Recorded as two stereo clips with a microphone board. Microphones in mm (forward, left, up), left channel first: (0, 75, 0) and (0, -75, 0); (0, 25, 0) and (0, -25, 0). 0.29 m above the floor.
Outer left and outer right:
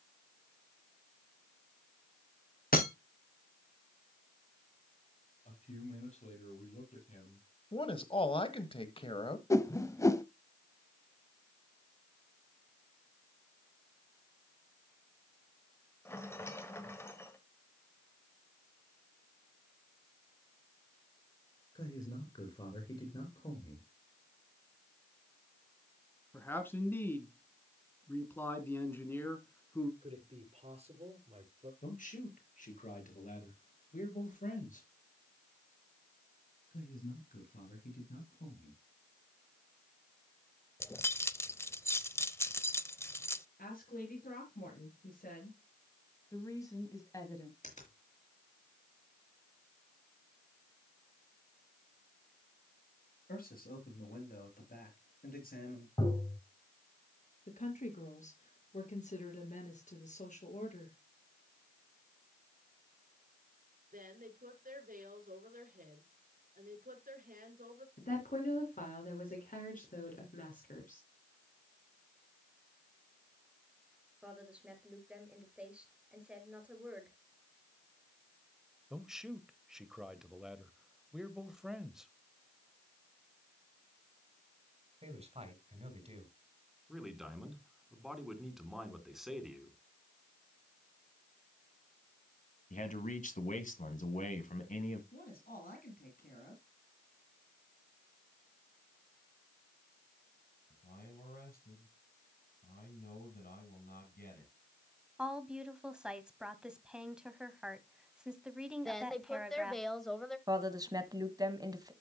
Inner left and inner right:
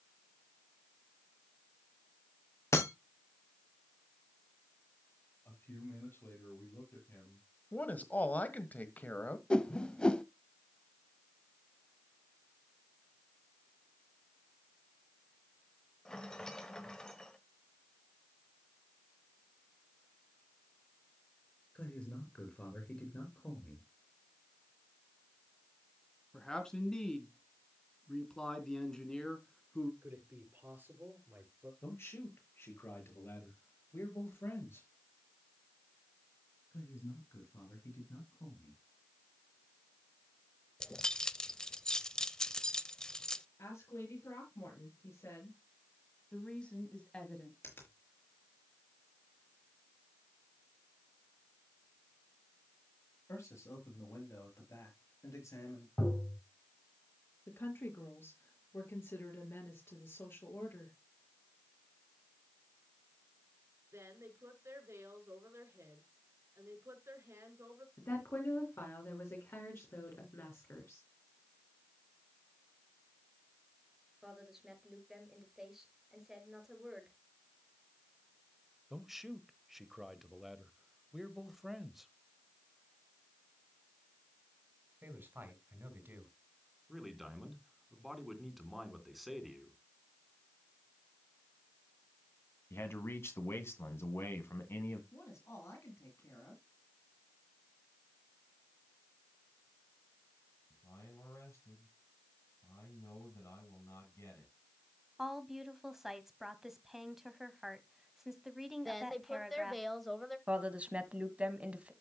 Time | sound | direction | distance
2.7 | breaking glass | 70° left (ahead or behind) | 3 m
5.5 | a man speaking | 50° left (ahead or behind) | 7 m
7.7 | a man speaking | 35° left (ahead or behind) | 1.4 m
9.5 | a whoosh | 20° left (ahead or behind) | 0.7 m
16.1 | a rattle | 15° left (ahead or behind) | 1.6 m
21.8 | a man speaking | 35° left (ahead or behind) | 4 m
26.3 | a man speaking | 15° left (ahead or behind) | 2.5 m
30.0 | a man speaking | 45° right (ahead or behind) | 5 m
31.8 | a man speaking | 60° left (ahead or behind) | 5.5 m
36.7 | a man speaking | 70° left (ahead or behind) | 6 m
40.8 | keys jangling | 15° left (ahead or behind) | 0.7 m
43.6 | a woman speaking | 80° left | 6 m
46.3 | a woman speaking | 20° left (ahead or behind) | 1.8 m
47.6 | a finger snap | 55° left (ahead or behind) | 5.5 m
53.3 | a man speaking | 80° left | 6.5 m
56.0 | tapping | 30° left (ahead or behind) | 4 m
57.5 | a woman speaking | 55° left (ahead or behind) | 4.5 m
63.9 | a woman speaking | 65° right (ahead or behind) | 4.5 m
68.0 | a woman speaking | 60° left (ahead or behind) | 4 m
74.2 | a woman speaking | 10° right (ahead or behind) | 4.5 m
78.9 | a man speaking | 5° right (ahead or behind) | 1.0 m
85.0 | a man speaking | 45° right (ahead or behind) | 3 m
86.9 | a man speaking | centre (ahead or behind) | 2.5 m
92.7 | a man speaking | 60° left (ahead or behind) | 2 m
95.1 | a man speaking | 80° left | 8.5 m
100.7 | a man speaking | 80° left | 8.5 m
105.2 | a woman speaking | 5° right (ahead or behind) | 1.5 m
108.8 | a woman speaking | centre (ahead or behind) | 1.4 m
110.5 | a woman speaking | 25° right (ahead or behind) | 1.7 m